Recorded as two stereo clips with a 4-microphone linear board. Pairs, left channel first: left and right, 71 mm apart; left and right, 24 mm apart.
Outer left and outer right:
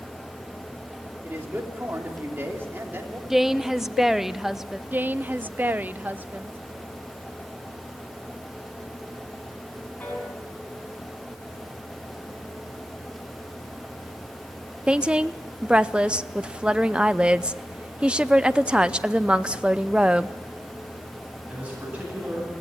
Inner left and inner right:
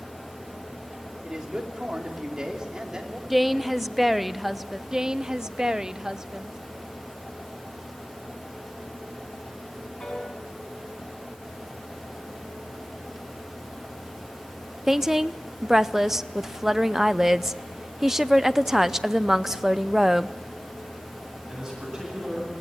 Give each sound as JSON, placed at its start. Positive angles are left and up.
{"t": 1.2, "sound": "a man speaking", "side_deg": -35, "distance_m": 3.5}
{"t": 3.3, "sound": "a woman speaking", "side_deg": -5, "distance_m": 0.7}
{"t": 4.9, "sound": "a woman speaking", "side_deg": -30, "distance_m": 0.5}
{"t": 10.0, "sound": "a piano", "side_deg": 25, "distance_m": 6.0}
{"t": 14.9, "sound": "a woman speaking", "side_deg": -15, "distance_m": 0.5}
{"t": 21.5, "sound": "a man speaking", "side_deg": -20, "distance_m": 9.5}